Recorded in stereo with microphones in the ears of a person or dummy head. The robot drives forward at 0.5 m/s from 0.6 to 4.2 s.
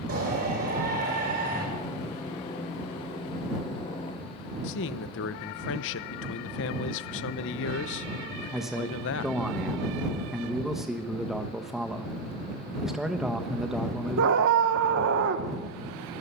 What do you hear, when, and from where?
0.1 s a shout: 50° right (ahead or behind), 7.5 m; by 1.6 s 45° right (ahead or behind), 8 m
4.6 s a man speaking: 65° left (ahead or behind), 0.7 m
8.5 s a man speaking: centre (ahead or behind), 1.2 m
14.2 s a scream: 60° right (ahead or behind), 1.7 m